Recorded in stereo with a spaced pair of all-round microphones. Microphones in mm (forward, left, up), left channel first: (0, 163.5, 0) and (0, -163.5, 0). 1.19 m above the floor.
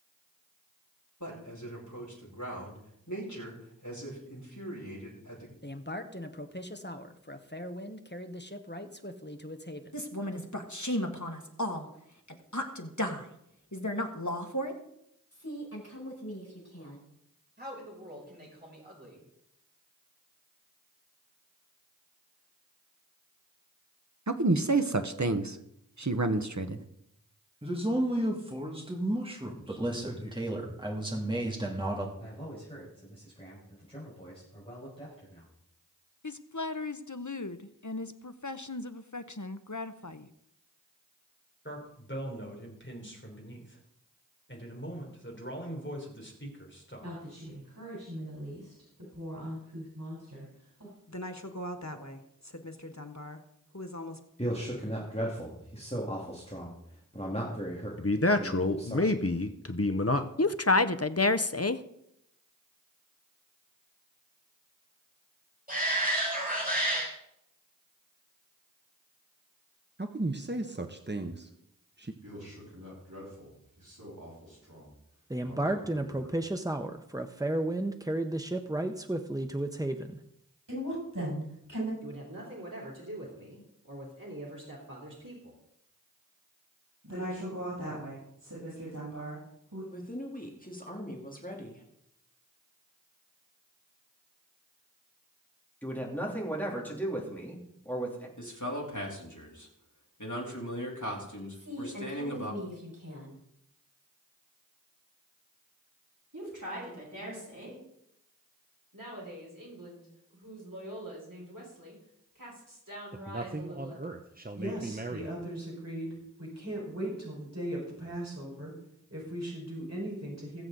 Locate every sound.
1.2 s a man speaking: 60° left (ahead or behind), 5 m
5.6 s a man speaking: 35° left (ahead or behind), 1.0 m
9.9 s a woman speaking: 60° left (ahead or behind), 1.7 m
15.3 s a woman speaking: 50° left (ahead or behind), 5 m
17.6 s a man speaking: 30° right (ahead or behind), 5.5 m
24.3 s a man speaking: 60° right (ahead or behind), 1.0 m
27.6 s a man speaking: 15° right (ahead or behind), 1.9 m
29.7 s a man speaking: 15° right (ahead or behind), 2.5 m
32.2 s a man speaking: 15° left (ahead or behind), 5 m
36.2 s a woman speaking: 60° left (ahead or behind), 0.7 m
41.6 s a man speaking: 35° left (ahead or behind), 3.5 m
47.0 s a woman speaking: 65° right (ahead or behind), 4 m
51.1 s a woman speaking: 55° left (ahead or behind), 1.3 m
54.4 s a man speaking: 20° left (ahead or behind), 2 m
58.0 s a man speaking: 45° left (ahead or behind), 0.7 m
60.4 s a woman speaking: 50° left (ahead or behind), 0.6 m
65.7 s a shout: 25° right (ahead or behind), 6 m
70.0 s a man speaking: 35° right (ahead or behind), 0.8 m
72.2 s a man speaking: 85° right, 8.5 m
75.3 s a man speaking: 10° right (ahead or behind), 0.6 m
80.7 s a woman speaking: 75° right (ahead or behind), 7 m
82.0 s a man speaking: 70° right (ahead or behind), 3 m
87.0 s a woman speaking: 70° right (ahead or behind), 8.5 m
89.9 s a woman speaking: 25° left (ahead or behind), 1.8 m
95.8 s a man speaking: 5° left (ahead or behind), 3 m
98.4 s a man speaking: 65° left (ahead or behind), 3 m
101.5 s a woman speaking: 75° right (ahead or behind), 5.5 m
106.3 s a woman speaking: 60° right (ahead or behind), 8.5 m
108.9 s a woman speaking: 75° right (ahead or behind), 4 m
113.1 s a man speaking: 25° right (ahead or behind), 0.7 m
114.6 s a woman speaking: 50° right (ahead or behind), 5 m